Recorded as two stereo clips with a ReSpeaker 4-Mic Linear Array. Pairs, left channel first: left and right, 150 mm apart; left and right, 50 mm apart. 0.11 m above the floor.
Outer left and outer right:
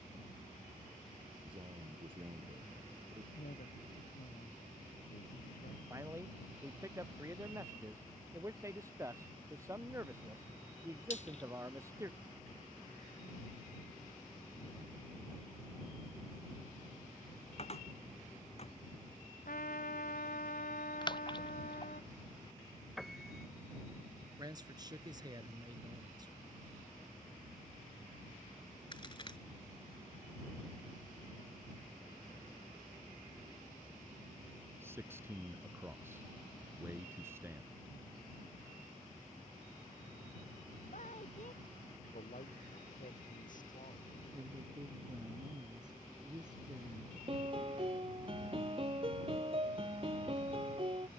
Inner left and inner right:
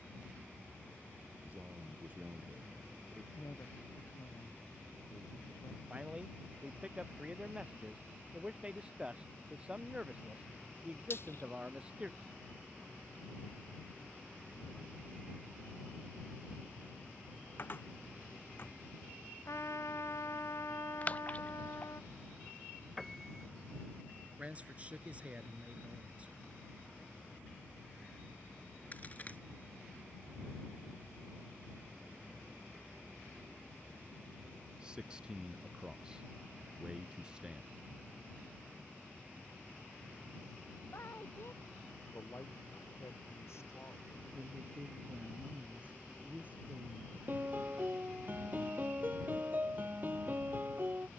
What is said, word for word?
Long was younger. It's never time, Susan said. Finally, we picked up three of their messages, in which they discussed, with some nervousness, the existence of our mysterious... Ransford shook his head and made no answer. Sixteen across. Way to stand. Magic! The light kept strong. In the big brown eyes, whispering.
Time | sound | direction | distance
1.4 | a man speaking | 35° right (ahead or behind) | ?
3.4 | a woman speaking | 80° left | ?
5.9 | a man speaking | 20° right (ahead or behind) | ?
11.1 | frying | 50° left (ahead or behind) | ?
17.6 | a cupboard door | 45° left (ahead or behind) | ?
19.4 | a trumpet | 70° left (ahead or behind) | ?
21.0 | a splash | 30° left (ahead or behind) | ?
23.0 | a piano | centre (ahead or behind) | ?
24.4 | a man speaking | 30° right (ahead or behind) | ?
28.9 | a crack | 35° left (ahead or behind) | ?
34.8 | a man speaking | 15° right (ahead or behind) | ?
40.8 | a woman speaking | 55° left (ahead or behind) | ?
42.1 | a man speaking | 65° left (ahead or behind) | ?
44.3 | a woman speaking | 30° right (ahead or behind) | ?
47.3 | a piano | 40° right (ahead or behind) | ?